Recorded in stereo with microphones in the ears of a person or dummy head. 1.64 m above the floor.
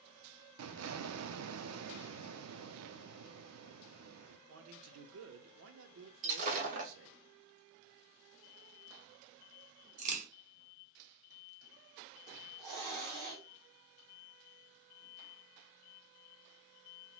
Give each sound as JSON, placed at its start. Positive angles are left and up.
{"t": 0.6, "sound": "an explosion", "side_deg": -75, "distance_m": 0.5}
{"t": 4.5, "sound": "a man speaking", "side_deg": -75, "distance_m": 0.7}
{"t": 6.2, "sound": "breaking glass", "side_deg": -50, "distance_m": 1.4}
{"t": 10.0, "sound": "a crack", "side_deg": -50, "distance_m": 1.4}
{"t": 12.3, "sound": "a hiss", "side_deg": -30, "distance_m": 3.5}